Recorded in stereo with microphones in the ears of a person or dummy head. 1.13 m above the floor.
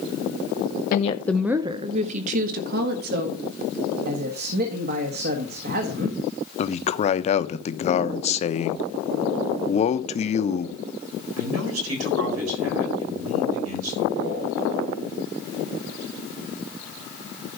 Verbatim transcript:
And yet the murder, if you choose to call it so, as if smitten by a sudden spasm, so he cried out at the guards, saying, "Woe to you!" I noticed he took off his hat and leaned against the wall.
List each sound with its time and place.
0.9 s a woman speaking: 50° left (ahead or behind), 0.6 m; by 3.4 s 50° right (ahead or behind), 2 m
4.0 s a man speaking: 60° right (ahead or behind), 1.4 m
6.6 s a man speaking: 35° left (ahead or behind), 0.8 m
11.4 s a man speaking: 90° right, 7.5 m